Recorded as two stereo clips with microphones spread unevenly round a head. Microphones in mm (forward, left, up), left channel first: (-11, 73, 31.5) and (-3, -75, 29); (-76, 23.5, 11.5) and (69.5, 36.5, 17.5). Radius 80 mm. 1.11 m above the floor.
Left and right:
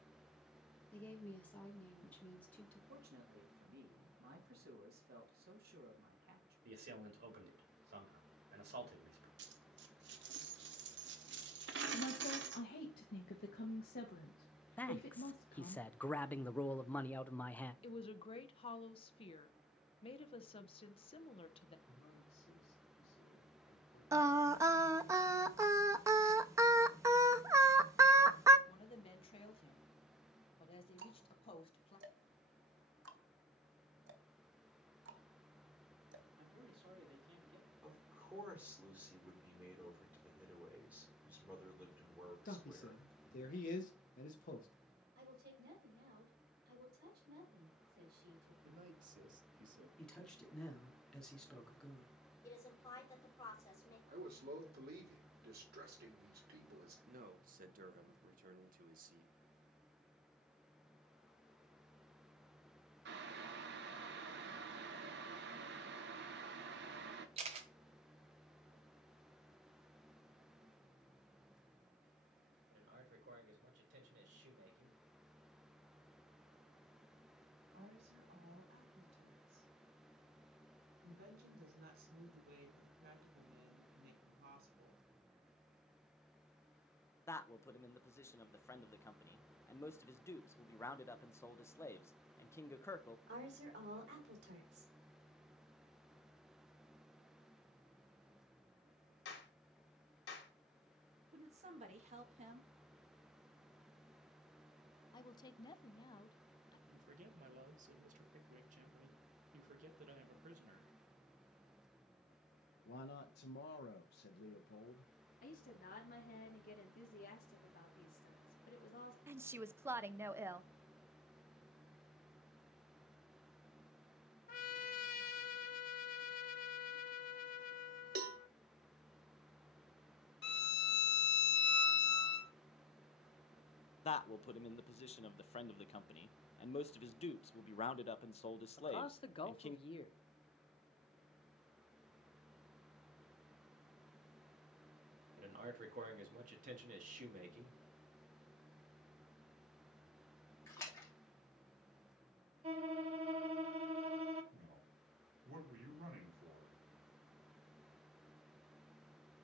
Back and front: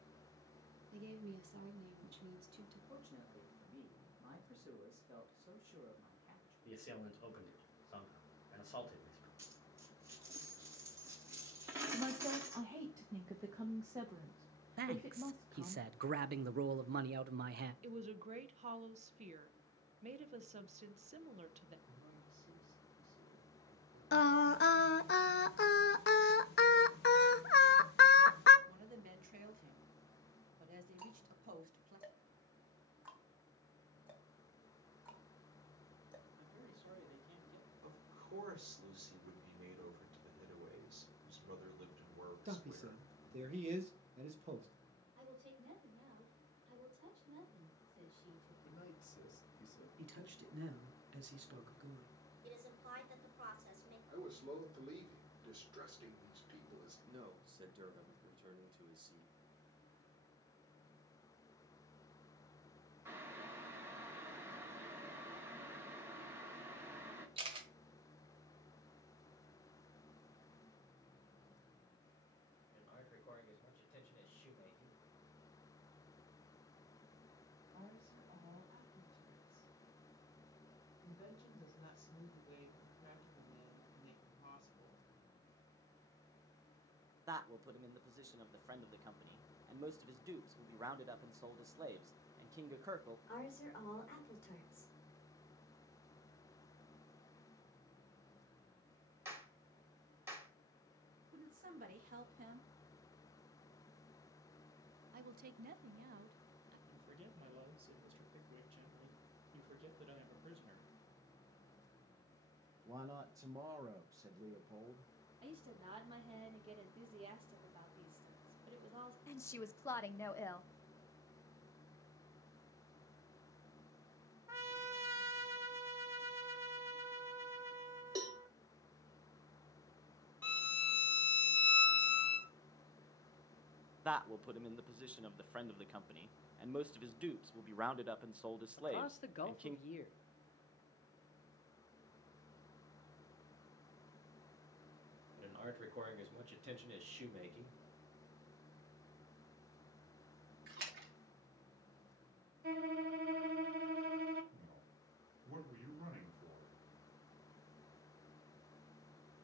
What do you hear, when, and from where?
0.9 s a woman speaking: 15° left, 2 m
2.9 s a man speaking: 70° right, 2 m
6.7 s a man speaking: 105° right, 3.5 m
9.4 s a dropped coin: 70° right, 1.1 m
11.9 s a woman speaking: 75° left, 1.2 m
14.8 s a man speaking: 15° left, 0.6 m
17.8 s a woman speaking: 45° left, 0.9 m
21.9 s a man speaking: 35° left, 4 m
24.1 s singing: 155° right, 0.5 m
28.7 s a woman speaking: 40° left, 1.6 m
31.0 s ticking: 75° right, 1.4 m
36.4 s a man speaking: 30° right, 2.5 m
37.8 s a man speaking: 5° right, 2.5 m
42.5 s a man speaking: 55° left, 1.0 m
45.1 s a woman speaking: 70° right, 5 m
48.6 s a man speaking: 125° right, 1.7 m
50.0 s a man speaking: 10° left, 2 m
52.4 s a woman speaking: 25° left, 3.5 m
54.1 s a man speaking: 60° right, 4 m
57.1 s a man speaking: 55° right, 1.2 m
63.0 s boiling: 70° right, 1.0 m
67.4 s a camera shutter: 45° right, 1.1 m
72.7 s a man speaking: 95° right, 4.5 m
77.7 s a woman speaking: 75° right, 5.5 m
81.0 s a woman speaking: 110° right, 4.5 m
87.3 s a man speaking: 45° left, 0.7 m
93.3 s a woman speaking: 95° right, 3.5 m
99.2 s a clap: 80° left, 3 m
101.3 s a woman speaking: 40° right, 1.7 m
105.1 s a woman speaking: 30° left, 0.7 m
106.9 s a man speaking: 50° right, 1.5 m
112.8 s a man speaking: 75° left, 0.8 m
115.4 s a woman speaking: 60° left, 2.5 m
119.3 s a woman speaking: 135° right, 0.5 m
124.5 s a trumpet: 75° left, 1.3 m
128.2 s a cowbell: 65° right, 0.9 m
130.4 s a violin: 105° left, 1.3 m
134.1 s a man speaking: 85° left, 0.6 m
138.8 s a man speaking: 150° left, 0.7 m
145.4 s a man speaking: 50° right, 2 m
150.7 s a splash: 20° left, 3 m
152.6 s a violin: 30° right, 1.3 m
154.5 s a man speaking: 55° right, 4 m